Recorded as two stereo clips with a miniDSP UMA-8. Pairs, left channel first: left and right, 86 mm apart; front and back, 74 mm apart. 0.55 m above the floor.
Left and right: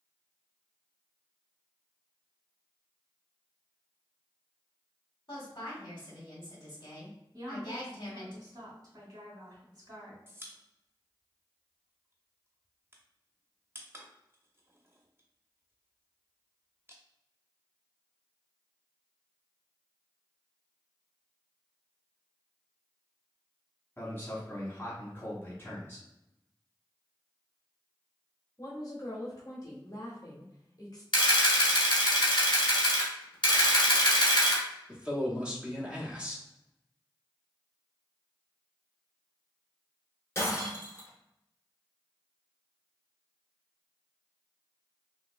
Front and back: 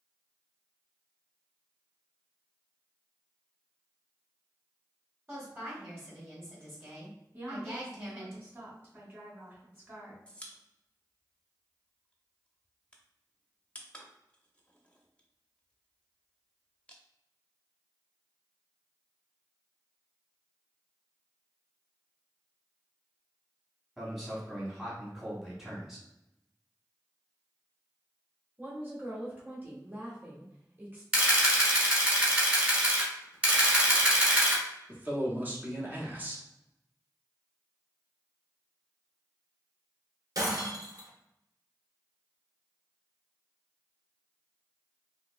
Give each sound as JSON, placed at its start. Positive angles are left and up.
{"t": 5.3, "sound": "a woman speaking", "azimuth_deg": 125, "distance_m": 1.4}
{"t": 7.3, "sound": "a woman speaking", "azimuth_deg": -125, "distance_m": 1.8}
{"t": 10.3, "sound": "a pop", "azimuth_deg": -60, "distance_m": 0.6}
{"t": 24.0, "sound": "a man speaking", "azimuth_deg": 100, "distance_m": 1.3}
{"t": 28.6, "sound": "a woman speaking", "azimuth_deg": 125, "distance_m": 1.0}
{"t": 31.1, "sound": "a camera shutter", "azimuth_deg": 115, "distance_m": 1.5}
{"t": 34.9, "sound": "a man speaking", "azimuth_deg": -150, "distance_m": 0.9}
{"t": 40.4, "sound": "breaking glass", "azimuth_deg": 150, "distance_m": 1.6}